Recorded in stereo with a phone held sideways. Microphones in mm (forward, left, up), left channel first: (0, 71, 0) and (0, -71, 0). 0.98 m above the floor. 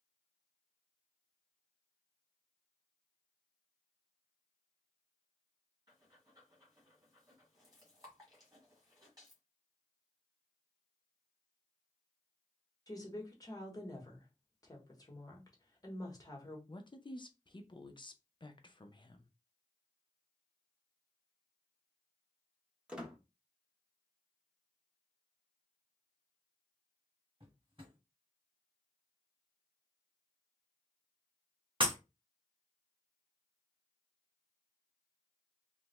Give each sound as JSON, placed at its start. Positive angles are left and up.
{"t": 5.9, "sound": "breathing", "side_deg": -25, "distance_m": 1.4}
{"t": 12.9, "sound": "a woman speaking", "side_deg": 25, "distance_m": 1.0}
{"t": 16.7, "sound": "a man speaking", "side_deg": 35, "distance_m": 0.5}
{"t": 22.9, "sound": "a squeak", "side_deg": -10, "distance_m": 0.7}
{"t": 27.4, "sound": "a drawer", "side_deg": -40, "distance_m": 1.8}
{"t": 31.8, "sound": "breaking glass", "side_deg": -35, "distance_m": 1.0}